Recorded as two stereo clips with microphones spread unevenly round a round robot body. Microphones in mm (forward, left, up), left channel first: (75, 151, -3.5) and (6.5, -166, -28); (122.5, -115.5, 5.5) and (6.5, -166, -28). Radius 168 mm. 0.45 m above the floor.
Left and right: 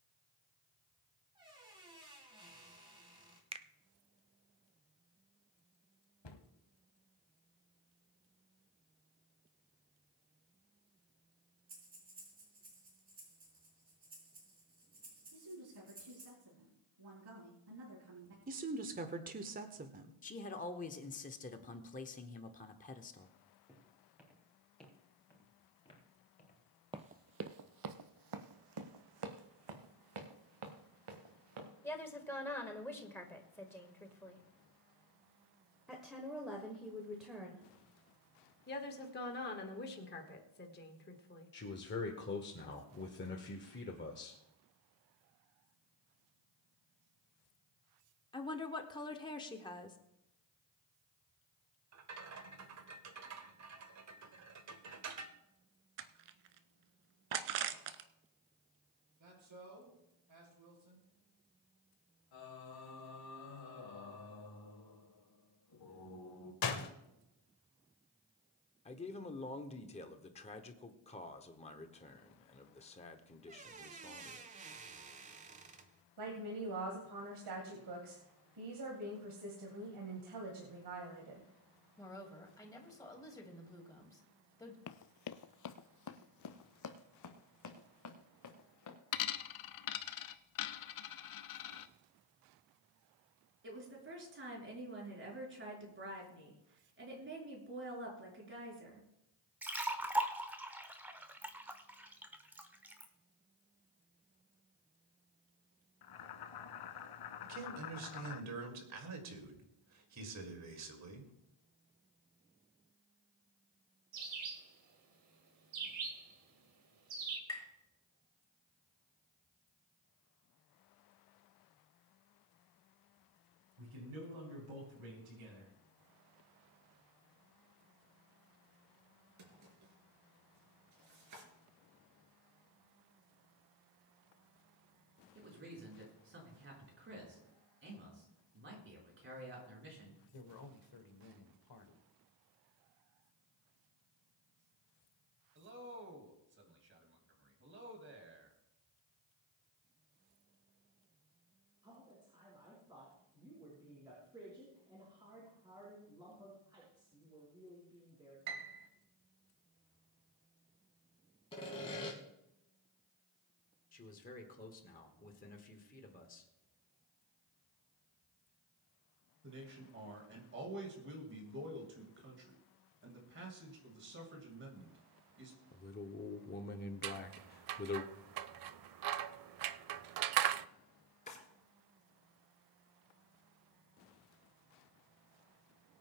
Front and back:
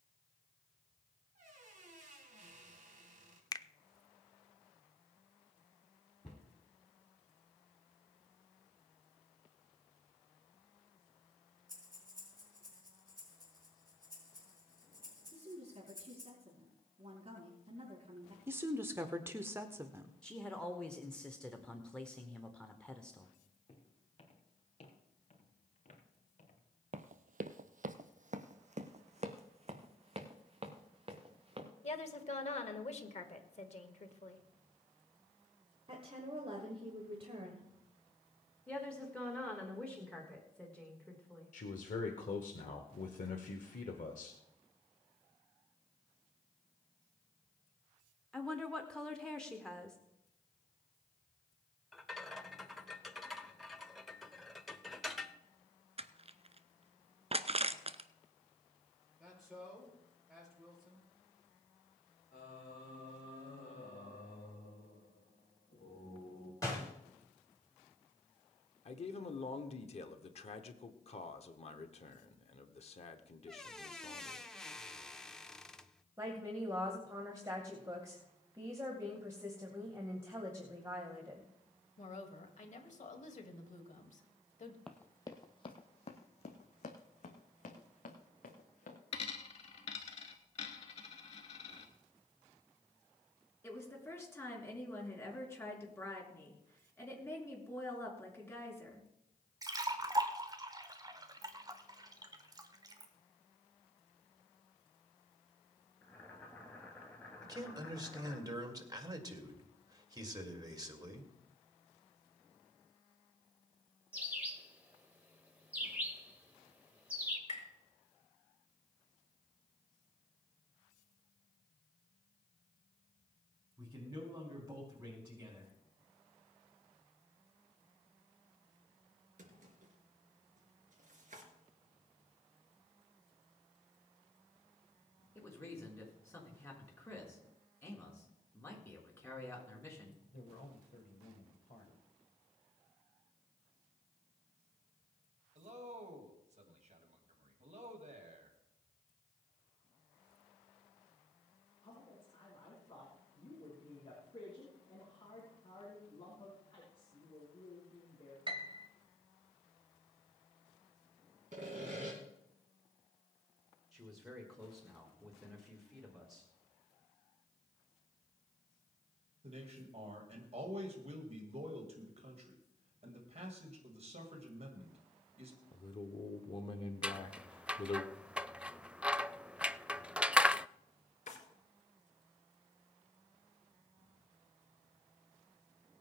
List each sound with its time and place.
1.4 s a squeak: straight behind, 2 m
3.5 s a finger snap: 45° right, 0.6 m
6.2 s a cupboard door: 100° left, 1.6 m
11.7 s breathing: 40° right, 5 m
15.3 s a woman speaking: 120° right, 4.5 m
18.5 s a woman speaking: 135° right, 0.9 m
20.2 s a man speaking: 130° left, 0.9 m
23.7 s footsteps: 20° right, 4.5 m; by 26.6 s 10° left, 4.5 m
26.9 s running footsteps: straight behind, 0.6 m; by 31.7 s 110° right, 3 m
31.8 s a woman speaking: 5° right, 1.8 m
35.9 s a woman speaking: 170° left, 1.3 m
38.7 s a woman speaking: 125° left, 1.5 m
41.5 s a man speaking: 25° left, 1.1 m
48.3 s a woman speaking: 145° left, 0.9 m
51.9 s a rattle: 75° right, 1.1 m
56.0 s crushing: 110° right, 0.9 m
59.2 s a man speaking: 70° right, 8 m
62.3 s singing: 70° left, 3 m
66.6 s a door slam: 110° left, 1.4 m
68.8 s a man speaking: 15° left, 1.0 m
73.5 s a squeak: 90° right, 0.7 m
76.2 s a woman speaking: 95° right, 2 m
82.0 s a woman speaking: 5° right, 2.5 m
84.9 s running footsteps: 90° left, 0.5 m; by 89.0 s 40° left, 2.5 m
89.1 s a dropped coin: 60° left, 0.8 m
93.6 s a woman speaking: 50° right, 5 m
99.6 s a splash: straight behind, 0.6 m
106.0 s boiling: 100° left, 1.0 m
107.4 s a man speaking: 120° right, 2 m
114.1 s a bird: 90° right, 2 m
117.5 s tapping: 5° right, 5 m
123.8 s a man speaking: 90° right, 5.5 m
129.4 s a drawer: 145° right, 4 m
135.3 s a man speaking: 50° right, 5.5 m
140.3 s a man speaking: 80° left, 1.5 m
145.6 s a man speaking: 155° right, 2.5 m
151.8 s a man speaking: 25° right, 4.5 m
158.5 s a piano: 115° right, 1.6 m
161.5 s sawing: 155° left, 2.5 m
163.9 s a man speaking: 135° left, 1.6 m
169.4 s a man speaking: 155° right, 2 m
175.7 s a man speaking: 55° left, 1.0 m
177.0 s scissors: 70° right, 0.5 m
181.3 s a drawer: 10° left, 4 m